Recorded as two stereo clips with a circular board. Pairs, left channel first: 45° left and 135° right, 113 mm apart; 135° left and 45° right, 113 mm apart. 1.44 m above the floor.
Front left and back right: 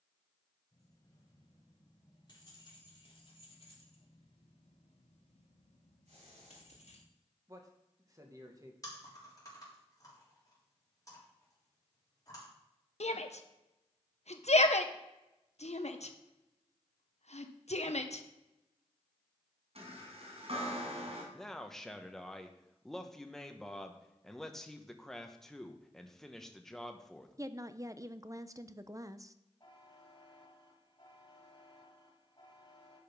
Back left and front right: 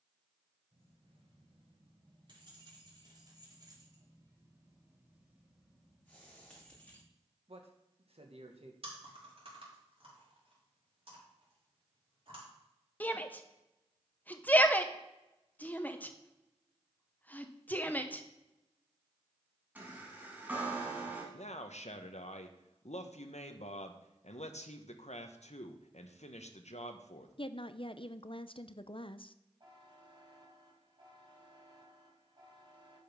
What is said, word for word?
What? Said the irritated. Damn it! Damn it! Damn it! Damn it! Now, shouted I, luff you may, Bob, and let's heave the craft to, and finish the job for them. He had not yet even glanced into the glass.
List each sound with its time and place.
0.7 s keys jangling: 10° right, 3.5 m; by 7.0 s 60° left, 2 m
6.0 s a hiss: 150° right, 4.5 m
7.5 s a man speaking: 75° right, 1.7 m
8.8 s chewing: 10° right, 4 m
13.0 s a shout: 60° left, 1.0 m
19.8 s a chime: 120° right, 3 m
21.3 s a man speaking: 135° left, 1.0 m
27.4 s a woman speaking: 170° left, 0.5 m
29.6 s a buzzer: straight ahead, 3 m